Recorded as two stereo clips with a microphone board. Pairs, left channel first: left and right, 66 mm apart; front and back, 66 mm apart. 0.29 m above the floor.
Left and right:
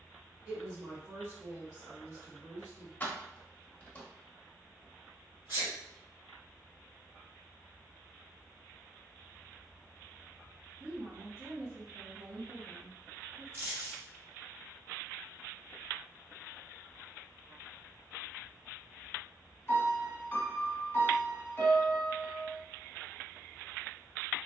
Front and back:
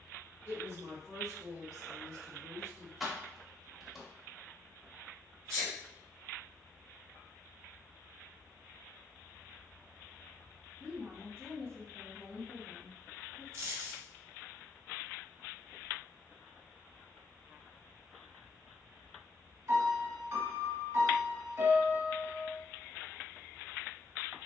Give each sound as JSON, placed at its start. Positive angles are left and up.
{"t": 0.5, "sound": "a woman speaking", "azimuth_deg": -135, "distance_m": 1.5}
{"t": 3.0, "sound": "keys jangling", "azimuth_deg": 95, "distance_m": 0.6}
{"t": 5.5, "sound": "a sneeze", "azimuth_deg": -80, "distance_m": 1.6}
{"t": 10.8, "sound": "a woman speaking", "azimuth_deg": -70, "distance_m": 2.0}
{"t": 13.5, "sound": "a dropped coin", "azimuth_deg": -140, "distance_m": 1.0}
{"t": 19.7, "sound": "a piano", "azimuth_deg": 145, "distance_m": 0.7}